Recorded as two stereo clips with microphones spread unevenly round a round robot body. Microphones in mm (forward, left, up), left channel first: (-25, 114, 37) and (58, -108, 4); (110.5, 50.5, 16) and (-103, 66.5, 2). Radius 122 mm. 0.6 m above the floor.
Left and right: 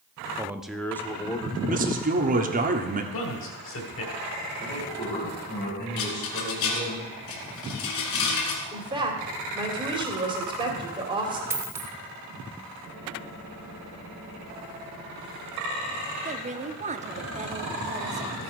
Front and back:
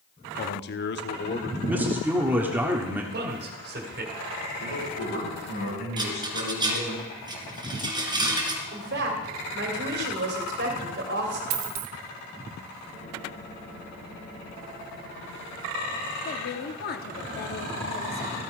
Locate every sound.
0.4 s a man speaking: 15° right, 0.8 m; by 1.6 s 35° left, 1.7 m
1.7 s a man speaking: 105° right, 1.3 m
3.1 s a man speaking: 145° left, 2.5 m
4.6 s a man speaking: 35° left, 5.5 m
6.0 s a rattle: 105° left, 2.5 m
8.7 s a woman speaking: 140° right, 2.0 m
11.5 s a dropped coin: 150° right, 0.8 m
16.2 s a woman speaking: 35° right, 0.9 m